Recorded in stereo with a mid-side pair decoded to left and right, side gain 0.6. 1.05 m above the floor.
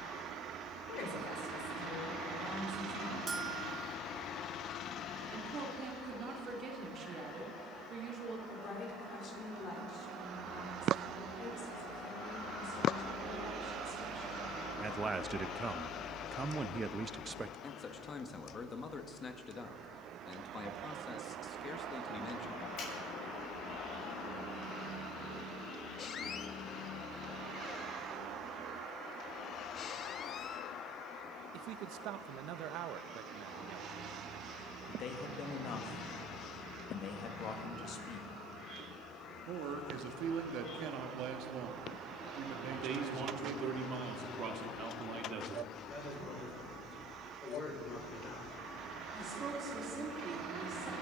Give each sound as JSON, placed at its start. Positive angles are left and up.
{"t": 0.9, "sound": "a woman speaking", "azimuth_deg": 65, "distance_m": 3.5}
{"t": 3.3, "sound": "a bell", "azimuth_deg": -30, "distance_m": 1.1}
{"t": 5.3, "sound": "a woman speaking", "azimuth_deg": -45, "distance_m": 2.0}
{"t": 8.5, "sound": "a woman speaking", "azimuth_deg": 55, "distance_m": 3.0}
{"t": 14.8, "sound": "a man speaking", "azimuth_deg": -25, "distance_m": 0.6}
{"t": 17.6, "sound": "a man speaking", "azimuth_deg": 35, "distance_m": 1.2}
{"t": 22.8, "sound": "a finger snap", "azimuth_deg": 60, "distance_m": 5.5}
{"t": 26.0, "sound": "a squeak", "azimuth_deg": 45, "distance_m": 1.0}
{"t": 31.5, "sound": "a man speaking", "azimuth_deg": -70, "distance_m": 0.7}
{"t": 34.9, "sound": "a man speaking", "azimuth_deg": 55, "distance_m": 1.4}
{"t": 39.5, "sound": "a man speaking", "azimuth_deg": -70, "distance_m": 1.4}
{"t": 42.7, "sound": "a man speaking", "azimuth_deg": -55, "distance_m": 2.0}
{"t": 45.9, "sound": "a woman speaking", "azimuth_deg": 40, "distance_m": 4.5}
{"t": 49.1, "sound": "a woman speaking", "azimuth_deg": -30, "distance_m": 3.5}